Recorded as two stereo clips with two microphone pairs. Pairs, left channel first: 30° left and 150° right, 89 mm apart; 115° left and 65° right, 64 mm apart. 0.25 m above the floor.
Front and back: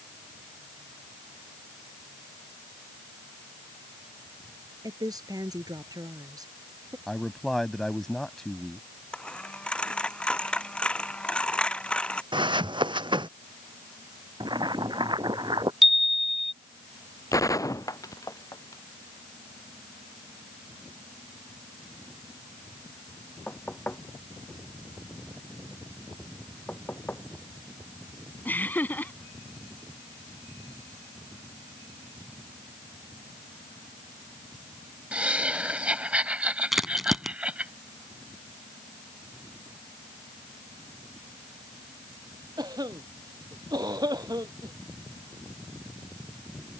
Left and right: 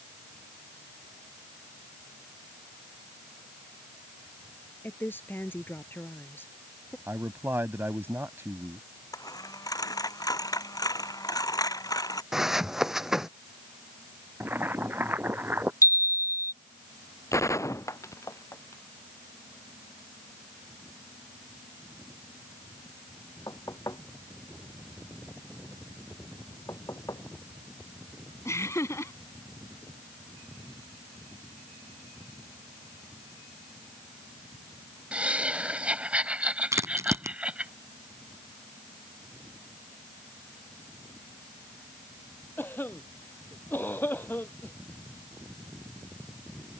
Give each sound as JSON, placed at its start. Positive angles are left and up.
{"t": 4.8, "sound": "a woman speaking", "azimuth_deg": 170}
{"t": 7.1, "sound": "a man speaking", "azimuth_deg": -50}
{"t": 9.1, "sound": "a dropped coin", "azimuth_deg": 110}
{"t": 12.3, "sound": "footsteps", "azimuth_deg": -145}
{"t": 14.4, "sound": "boiling", "azimuth_deg": -120}
{"t": 15.8, "sound": "a chime", "azimuth_deg": 120}
{"t": 17.3, "sound": "a gunshot", "azimuth_deg": 80}
{"t": 23.5, "sound": "knocking", "azimuth_deg": 100}
{"t": 28.4, "sound": "laughter", "azimuth_deg": 95}
{"t": 35.1, "sound": "laughter", "azimuth_deg": -90}
{"t": 36.7, "sound": "a crack", "azimuth_deg": -60}
{"t": 42.6, "sound": "a cough", "azimuth_deg": 170}